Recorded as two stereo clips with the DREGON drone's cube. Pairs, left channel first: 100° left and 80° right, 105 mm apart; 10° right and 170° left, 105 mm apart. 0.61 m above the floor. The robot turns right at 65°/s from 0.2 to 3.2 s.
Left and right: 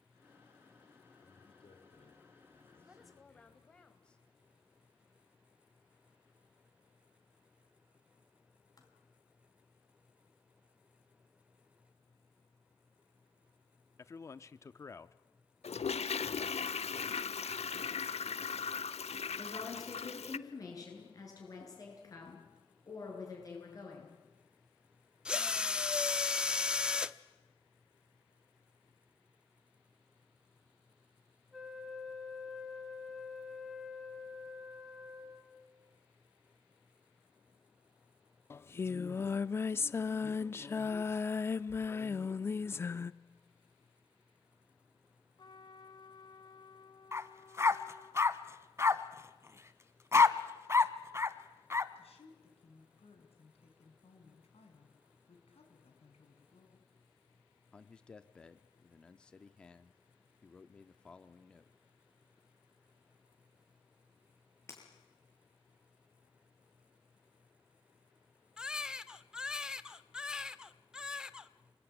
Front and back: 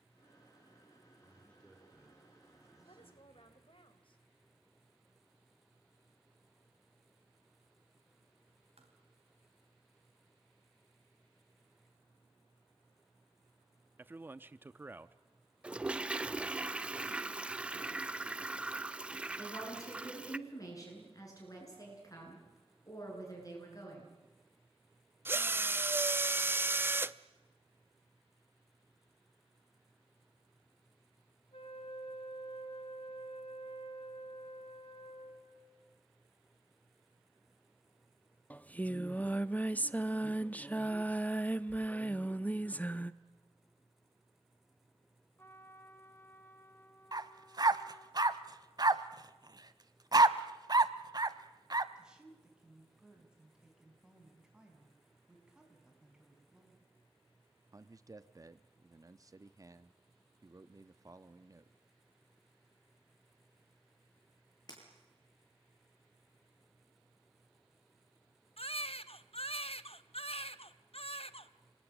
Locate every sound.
1.2 s a man speaking: 45° left, 7.5 m; by 3.7 s 175° left, 7.5 m
2.9 s a woman speaking: straight ahead, 2.5 m; by 4.2 s 20° left, 2.5 m
8.8 s tapping: 155° left, 3.5 m
14.0 s a man speaking: 120° left, 0.6 m
15.6 s a toilet flushing: 90° left, 0.6 m
19.4 s a woman speaking: 45° left, 9 m
25.2 s a drill: 150° right, 0.7 m
31.5 s a flute: 5° left, 3 m
38.5 s singing: 55° left, 0.6 m
45.4 s a trumpet: 55° left, 1.2 m
47.1 s a dog barking: 140° right, 1.0 m
52.0 s a woman speaking: 85° left, 5 m
57.7 s a man speaking: 175° left, 1.0 m
64.7 s breaking glass: 35° left, 7 m
68.6 s a baby crying: 5° left, 0.9 m